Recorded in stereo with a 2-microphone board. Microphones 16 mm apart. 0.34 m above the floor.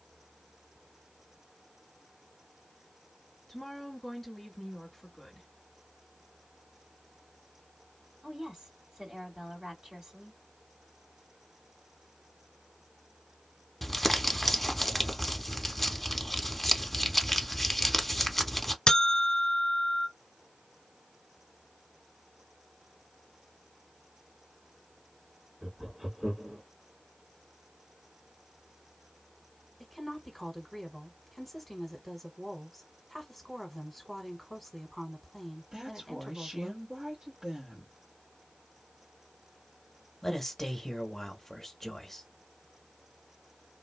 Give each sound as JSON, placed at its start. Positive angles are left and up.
{"t": 3.5, "sound": "a woman speaking", "side_deg": 10, "distance_m": 1.3}
{"t": 8.2, "sound": "a woman speaking", "side_deg": -50, "distance_m": 2.0}
{"t": 13.8, "sound": "crumpling", "side_deg": 5, "distance_m": 0.6}
{"t": 18.9, "sound": "a buzzer", "side_deg": 60, "distance_m": 0.8}
{"t": 25.6, "sound": "laughter", "side_deg": -45, "distance_m": 2.0}
{"t": 29.8, "sound": "a woman speaking", "side_deg": 5, "distance_m": 1.2}
{"t": 35.7, "sound": "a woman speaking", "side_deg": -55, "distance_m": 1.8}
{"t": 40.2, "sound": "a man speaking", "side_deg": 20, "distance_m": 0.8}